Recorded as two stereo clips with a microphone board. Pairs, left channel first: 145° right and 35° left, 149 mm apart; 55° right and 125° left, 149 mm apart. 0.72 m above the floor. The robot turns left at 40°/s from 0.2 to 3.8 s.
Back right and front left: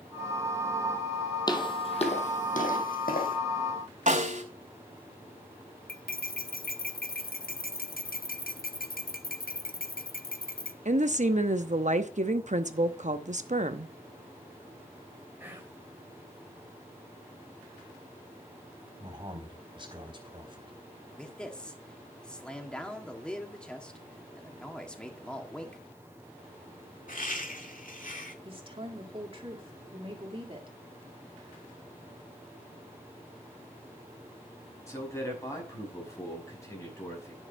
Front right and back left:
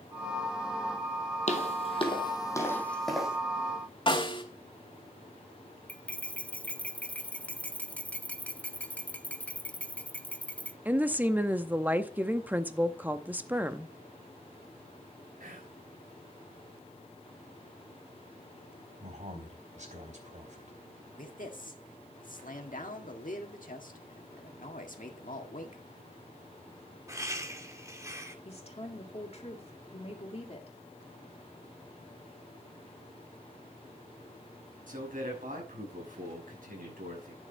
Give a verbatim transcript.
In the semen is the life-giving principle called the sperm. Muhammad is God's prophet. With this, he slammed down the lid of the chest, and a noise made them all wake. He's telling the whole truth. You may believe it. So that if I prove a fool, continued Dorothy,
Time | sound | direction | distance
1.5 | footsteps | 85° right | 1.6 m
4.1 | a snare drum | straight ahead | 2.5 m
5.9 | cutlery clinking | 135° right | 0.6 m
10.8 | a woman speaking | 50° left | 0.8 m
15.4 | whispering | 110° left | 3.5 m
19.0 | a man speaking | 95° left | 3.5 m
21.2 | a man speaking | 65° right | 1.7 m
27.1 | laughter | 165° right | 1.9 m
28.4 | a woman speaking | 15° right | 2 m
34.9 | a man speaking | 145° left | 5.5 m